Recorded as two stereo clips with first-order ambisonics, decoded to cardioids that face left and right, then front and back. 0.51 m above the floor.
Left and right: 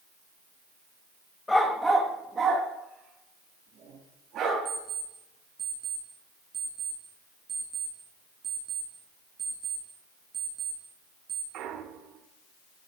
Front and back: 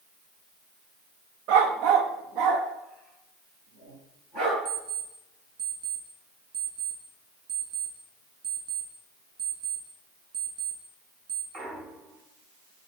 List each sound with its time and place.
1.5 s a dog barking: 170° left, 1.0 m; by 4.5 s 145° right, 4 m
4.7 s an alarm clock: 160° right, 3.5 m
11.5 s a clunk: 115° right, 1.2 m